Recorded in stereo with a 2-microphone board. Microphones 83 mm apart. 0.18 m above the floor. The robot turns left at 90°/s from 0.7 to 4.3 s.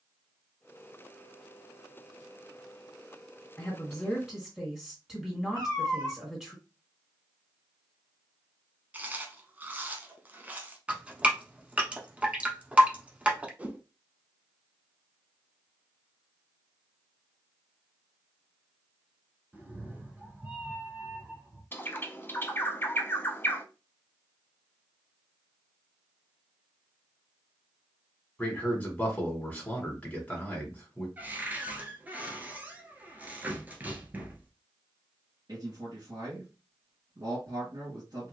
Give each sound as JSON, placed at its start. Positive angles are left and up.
{"t": 3.6, "sound": "a woman speaking", "side_deg": 20, "distance_m": 1.6}
{"t": 5.5, "sound": "a cat meowing", "side_deg": -55, "distance_m": 1.8}
{"t": 8.9, "sound": "chewing", "side_deg": -20, "distance_m": 0.8}
{"t": 10.9, "sound": "dripping", "side_deg": -15, "distance_m": 0.8}
{"t": 13.6, "sound": "a whoosh", "side_deg": -20, "distance_m": 0.6}
{"t": 19.5, "sound": "a cat meowing", "side_deg": -20, "distance_m": 0.8}
{"t": 21.7, "sound": "a bird", "side_deg": 25, "distance_m": 0.5}
{"t": 28.4, "sound": "a man speaking", "side_deg": 20, "distance_m": 1.1}
{"t": 31.2, "sound": "a cupboard door", "side_deg": -20, "distance_m": 0.8}
{"t": 35.5, "sound": "a man speaking", "side_deg": -60, "distance_m": 2.0}